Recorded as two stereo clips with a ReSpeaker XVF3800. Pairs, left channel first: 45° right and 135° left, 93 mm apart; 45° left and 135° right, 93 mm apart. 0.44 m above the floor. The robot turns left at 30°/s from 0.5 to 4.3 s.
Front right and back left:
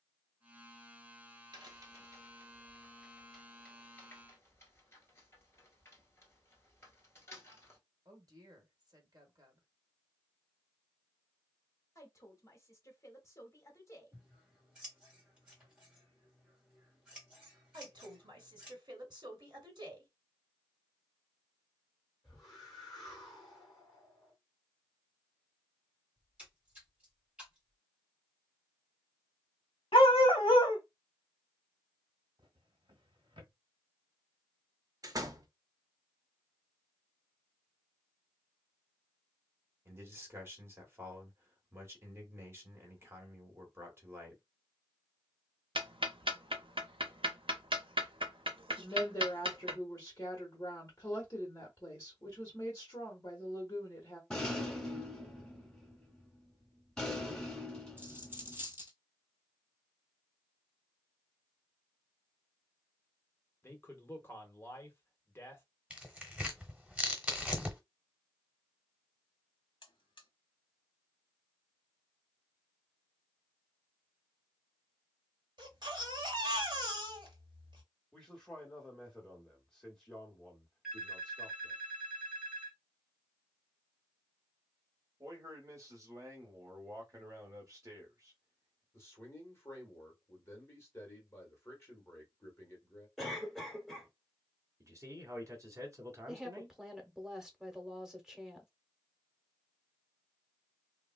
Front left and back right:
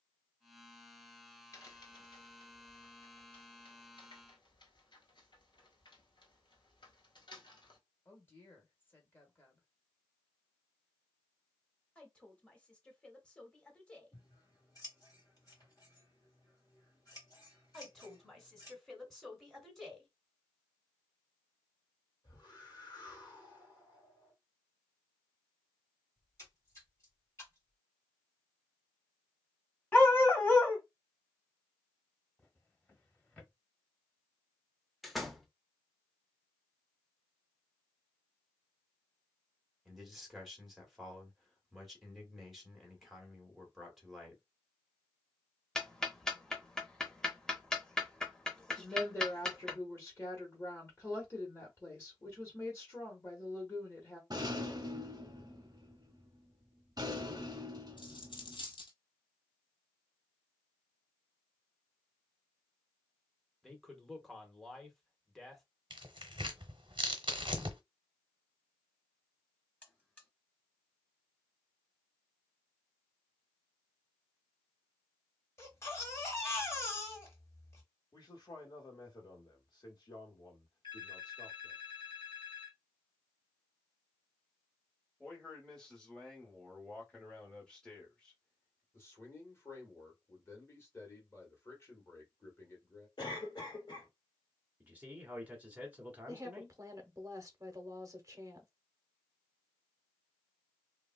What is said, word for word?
Oh dear, said Gub Gub. I told my sister Philip so the other day. I told my sister Philip so the other day. In the discussions that followed, much indignation and economy were brought to light. The men thereafter who were scattered round collected in that place, which was made strong by the lagoon it hath. They could look on life, death, We shall try another method on them, since yon one did not stop them. I heard Missus Langmore walking around upstairs. The swinging framework would then be steadied by the friction brake gripping it grip. Did you see how he touched his head several times They have tonight? A planet blessed by the laws of chance.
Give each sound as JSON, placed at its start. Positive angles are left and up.
{"t": 1.5, "sound": "a crack", "azimuth_deg": 100, "distance_m": 1.2}
{"t": 8.1, "sound": "a woman speaking", "azimuth_deg": 105, "distance_m": 1.4}
{"t": 11.9, "sound": "a woman speaking", "azimuth_deg": -25, "distance_m": 1.0}
{"t": 14.1, "sound": "scissors", "azimuth_deg": 55, "distance_m": 1.8}
{"t": 17.7, "sound": "a woman speaking", "azimuth_deg": 125, "distance_m": 1.5}
{"t": 22.2, "sound": "a whoosh", "azimuth_deg": 40, "distance_m": 1.7}
{"t": 26.2, "sound": "a splash", "azimuth_deg": 70, "distance_m": 1.7}
{"t": 29.9, "sound": "a dog barking", "azimuth_deg": -25, "distance_m": 1.0}
{"t": 32.4, "sound": "a drawer", "azimuth_deg": 120, "distance_m": 1.3}
{"t": 35.0, "sound": "a door slam", "azimuth_deg": 135, "distance_m": 0.6}
{"t": 39.9, "sound": "a man speaking", "azimuth_deg": 135, "distance_m": 1.2}
{"t": 45.8, "sound": "ticking", "azimuth_deg": 125, "distance_m": 0.6}
{"t": 48.8, "sound": "a woman speaking", "azimuth_deg": -5, "distance_m": 1.1}
{"t": 54.3, "sound": "a rattle", "azimuth_deg": -125, "distance_m": 0.7}
{"t": 58.0, "sound": "a dropped coin", "azimuth_deg": 70, "distance_m": 1.3}
{"t": 63.6, "sound": "a man speaking", "azimuth_deg": -40, "distance_m": 0.8}
{"t": 65.9, "sound": "tearing paper", "azimuth_deg": -150, "distance_m": 0.8}
{"t": 69.8, "sound": "a buzzer", "azimuth_deg": -30, "distance_m": 0.9}
{"t": 75.6, "sound": "a baby crying", "azimuth_deg": 105, "distance_m": 1.1}
{"t": 78.1, "sound": "a man speaking", "azimuth_deg": 35, "distance_m": 1.3}
{"t": 80.8, "sound": "a phone ringing", "azimuth_deg": 50, "distance_m": 1.6}
{"t": 85.2, "sound": "a man speaking", "azimuth_deg": 120, "distance_m": 1.2}
{"t": 88.9, "sound": "a man speaking", "azimuth_deg": 0, "distance_m": 1.3}
{"t": 93.2, "sound": "a cough", "azimuth_deg": 45, "distance_m": 1.5}
{"t": 94.8, "sound": "a man speaking", "azimuth_deg": 160, "distance_m": 1.1}
{"t": 96.3, "sound": "a woman speaking", "azimuth_deg": -145, "distance_m": 0.8}